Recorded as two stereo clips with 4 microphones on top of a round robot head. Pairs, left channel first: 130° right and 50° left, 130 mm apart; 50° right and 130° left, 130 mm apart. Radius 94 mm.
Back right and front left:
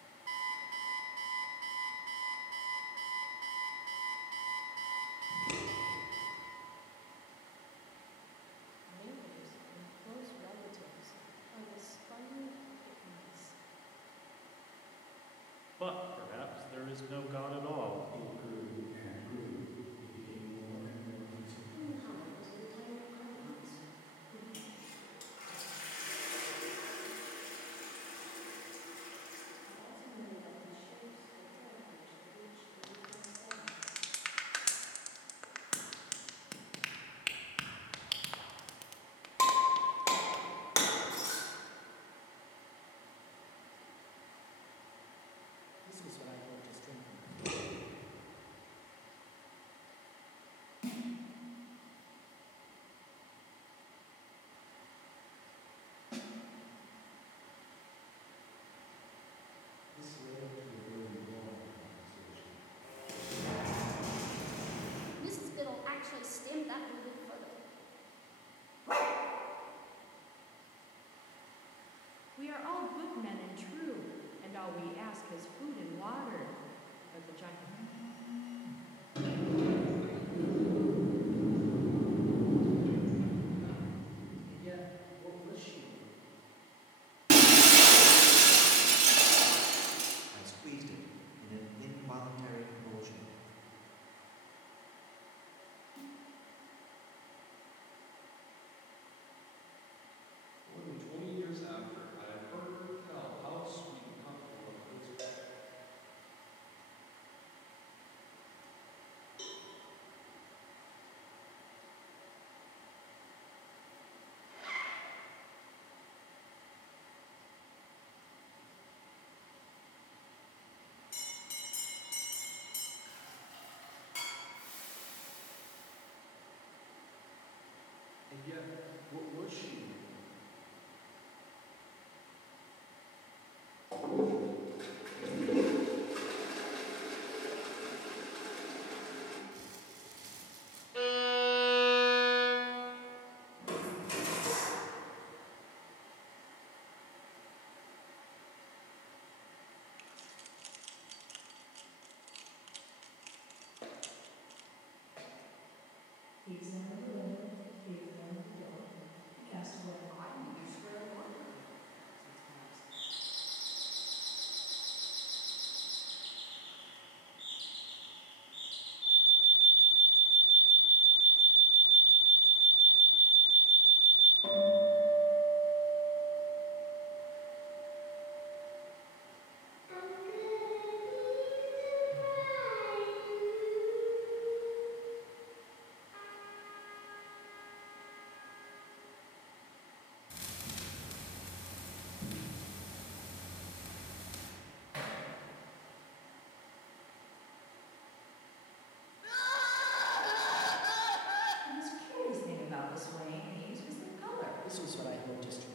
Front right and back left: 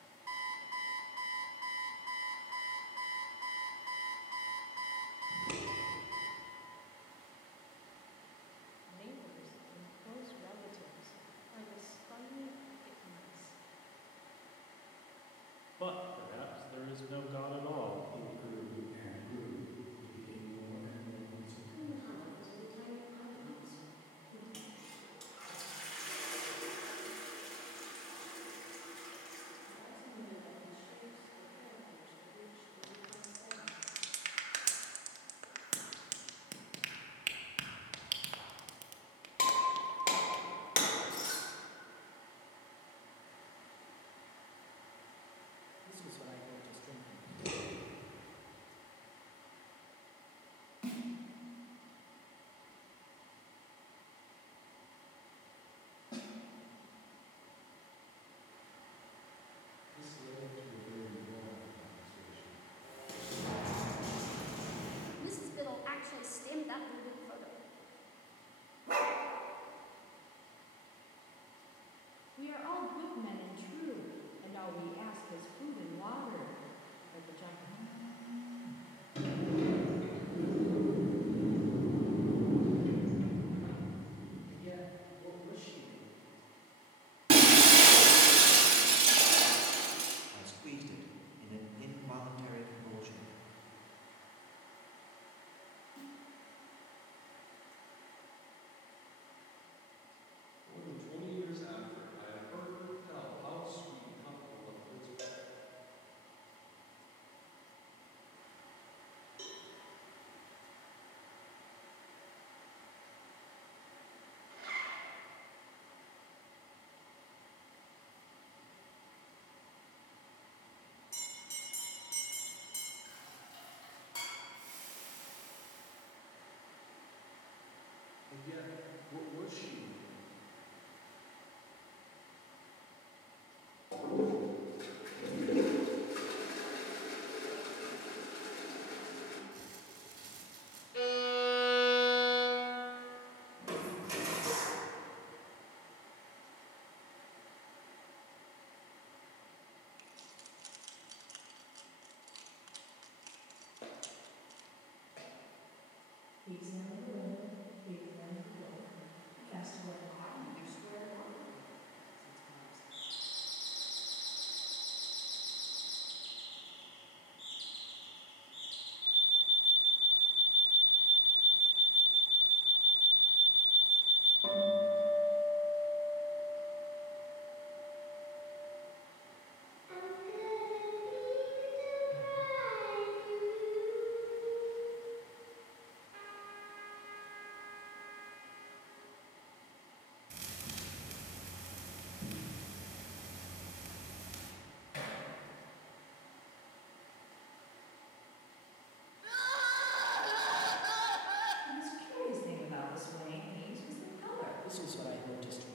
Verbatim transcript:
But perhaps there is no God at all. It grew and grew. It became more and more intimate. This is what I heard just drinking. This led to a very long conversation. Missus Biddle actually stamped that moving photo. We are all good men and true. And all we ask is food and water, but the giant. Yeah, what was she? I squeezed it in an involuntary convulsion. More than twenty years after, I have heard her tell how sweet. And yet, what was she? He's never lived, he is never built. That's what I use for a water. This is what I hope to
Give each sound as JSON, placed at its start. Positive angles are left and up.
{"t": 0.3, "sound": "an alarm clock", "azimuth_deg": 65, "distance_m": 0.8}
{"t": 5.3, "sound": "scissors", "azimuth_deg": -150, "distance_m": 1.0}
{"t": 8.9, "sound": "a woman speaking", "azimuth_deg": 30, "distance_m": 0.7}
{"t": 15.8, "sound": "a man speaking", "azimuth_deg": -40, "distance_m": 0.9}
{"t": 18.1, "sound": "a man speaking", "azimuth_deg": -85, "distance_m": 2.5}
{"t": 21.7, "sound": "a woman speaking", "azimuth_deg": -45, "distance_m": 2.5}
{"t": 24.5, "sound": "a toilet flushing", "azimuth_deg": -135, "distance_m": 1.0}
{"t": 29.6, "sound": "a woman speaking", "azimuth_deg": -90, "distance_m": 2.0}
{"t": 32.8, "sound": "a crack", "azimuth_deg": 145, "distance_m": 0.5}
{"t": 39.4, "sound": "breaking glass", "azimuth_deg": -65, "distance_m": 1.1}
{"t": 45.9, "sound": "a man speaking", "azimuth_deg": -170, "distance_m": 0.8}
{"t": 47.3, "sound": "scissors", "azimuth_deg": -95, "distance_m": 1.8}
{"t": 50.8, "sound": "a snare drum", "azimuth_deg": -130, "distance_m": 1.6}
{"t": 56.1, "sound": "a snare drum", "azimuth_deg": -45, "distance_m": 1.2}
{"t": 59.9, "sound": "a man speaking", "azimuth_deg": 105, "distance_m": 1.4}
{"t": 62.8, "sound": "an explosion", "azimuth_deg": -95, "distance_m": 1.6}
{"t": 65.2, "sound": "a woman speaking", "azimuth_deg": 5, "distance_m": 0.8}
{"t": 68.9, "sound": "a dog barking", "azimuth_deg": 155, "distance_m": 1.0}
{"t": 72.4, "sound": "a woman speaking", "azimuth_deg": -45, "distance_m": 0.7}
{"t": 77.6, "sound": "a phone buzzing", "azimuth_deg": -95, "distance_m": 0.5}
{"t": 79.2, "sound": "a sliding door", "azimuth_deg": -80, "distance_m": 2.0}
{"t": 84.5, "sound": "a man speaking", "azimuth_deg": -55, "distance_m": 2.5}
{"t": 87.3, "sound": "breaking glass", "azimuth_deg": 85, "distance_m": 0.8}
{"t": 90.3, "sound": "a man speaking", "azimuth_deg": 105, "distance_m": 0.9}
{"t": 96.0, "sound": "a snare drum", "azimuth_deg": -45, "distance_m": 1.2}
{"t": 100.7, "sound": "a man speaking", "azimuth_deg": -90, "distance_m": 1.8}
{"t": 105.2, "sound": "a cowbell", "azimuth_deg": 100, "distance_m": 1.1}
{"t": 109.4, "sound": "a cowbell", "azimuth_deg": -165, "distance_m": 1.5}
{"t": 114.5, "sound": "a zipper", "azimuth_deg": 135, "distance_m": 0.8}
{"t": 121.1, "sound": "a bell", "azimuth_deg": -120, "distance_m": 1.5}
{"t": 123.0, "sound": "dishes clattering", "azimuth_deg": -105, "distance_m": 1.7}
{"t": 124.5, "sound": "frying", "azimuth_deg": 150, "distance_m": 1.0}
{"t": 128.3, "sound": "a man speaking", "azimuth_deg": -10, "distance_m": 0.9}
{"t": 133.9, "sound": "a toilet flushing", "azimuth_deg": -45, "distance_m": 0.6}
{"t": 139.5, "sound": "crumpling", "azimuth_deg": 110, "distance_m": 1.0}
{"t": 140.9, "sound": "a violin", "azimuth_deg": -50, "distance_m": 0.9}
{"t": 143.6, "sound": "crushing", "azimuth_deg": -170, "distance_m": 1.7}
{"t": 150.0, "sound": "keys jangling", "azimuth_deg": 75, "distance_m": 0.5}
{"t": 153.8, "sound": "footsteps", "azimuth_deg": -90, "distance_m": 1.1}
{"t": 156.4, "sound": "a woman speaking", "azimuth_deg": -170, "distance_m": 2.5}
{"t": 160.1, "sound": "a woman speaking", "azimuth_deg": -30, "distance_m": 2.0}
{"t": 162.9, "sound": "a doorbell", "azimuth_deg": -55, "distance_m": 1.8}
{"t": 169.0, "sound": "an alarm", "azimuth_deg": -120, "distance_m": 1.3}
{"t": 174.4, "sound": "a guitar", "azimuth_deg": -175, "distance_m": 1.7}
{"t": 179.9, "sound": "singing", "azimuth_deg": -150, "distance_m": 1.7}
{"t": 186.1, "sound": "a trumpet", "azimuth_deg": 165, "distance_m": 0.8}
{"t": 190.3, "sound": "a thud", "azimuth_deg": 170, "distance_m": 1.2}
{"t": 194.9, "sound": "hammering", "azimuth_deg": -30, "distance_m": 1.7}
{"t": 199.2, "sound": "crying", "azimuth_deg": 180, "distance_m": 0.6}
{"t": 201.7, "sound": "a woman speaking", "azimuth_deg": -40, "distance_m": 2.0}
{"t": 204.6, "sound": "a man speaking", "azimuth_deg": -85, "distance_m": 0.9}